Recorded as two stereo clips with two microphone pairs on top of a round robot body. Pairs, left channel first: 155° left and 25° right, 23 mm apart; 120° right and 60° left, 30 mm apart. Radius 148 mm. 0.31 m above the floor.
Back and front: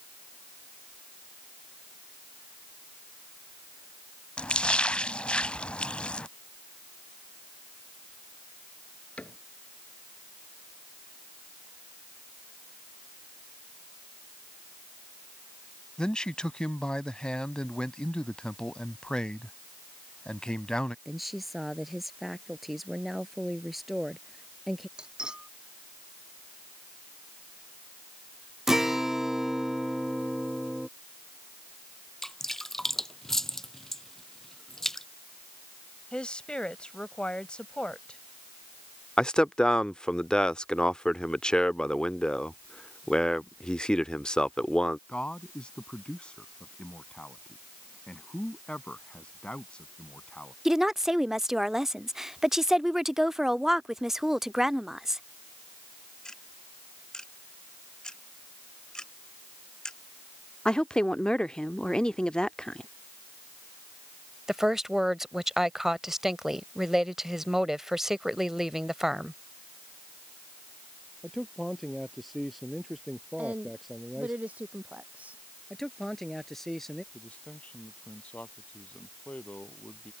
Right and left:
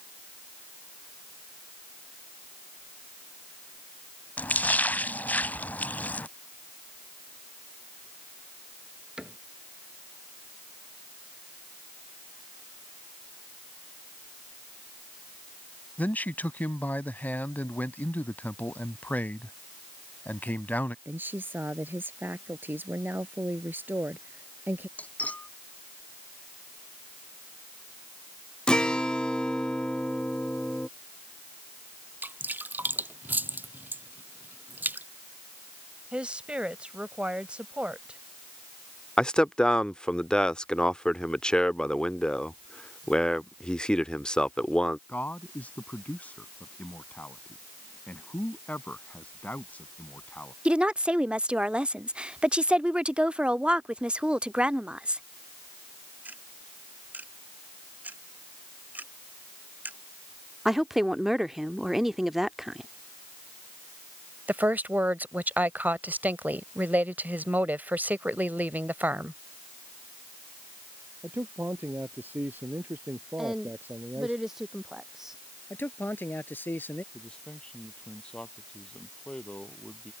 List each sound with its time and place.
4.4 s a splash: 160° right
9.2 s a cupboard door: 130° left
16.0 s a man speaking: 150° right
21.1 s a woman speaking: 60° left
25.0 s cutlery clinking: 80° right
28.7 s a guitar: 85° right
32.2 s dripping: 80° left
36.1 s a woman speaking: 115° left
39.2 s a man speaking: 170° right
45.1 s a man speaking: 160° right
50.6 s a woman speaking: 35° left
56.2 s ticking: 95° left
60.6 s a woman speaking: 135° left
64.5 s a woman speaking: 45° left
71.2 s a man speaking: 65° left
73.4 s a woman speaking: 20° right
75.7 s a man speaking: 130° right
77.1 s a man speaking: straight behind